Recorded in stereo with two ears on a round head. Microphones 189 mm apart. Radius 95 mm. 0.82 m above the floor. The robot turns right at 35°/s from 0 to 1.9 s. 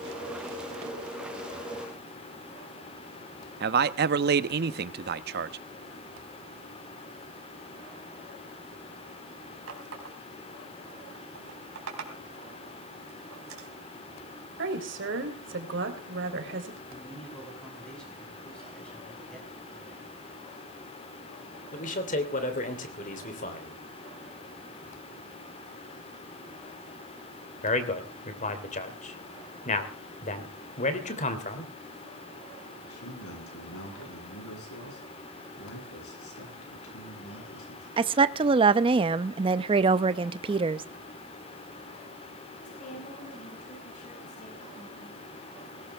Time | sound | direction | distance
3.6 | a man speaking | 50° right (ahead or behind) | 0.8 m
9.7 | a running tap | 70° right (ahead or behind) | 3.5 m
14.6 | a woman speaking | 60° right (ahead or behind) | 3.5 m
16.9 | a man speaking | 5° left (ahead or behind) | 7.5 m
21.7 | a man speaking | 35° left (ahead or behind) | 3 m
27.6 | a man speaking | 35° left (ahead or behind) | 2.5 m
32.9 | a man speaking | 80° left | 8.5 m
38.0 | a woman speaking | 25° right (ahead or behind) | 0.6 m
42.6 | a woman speaking | 35° left (ahead or behind) | 5 m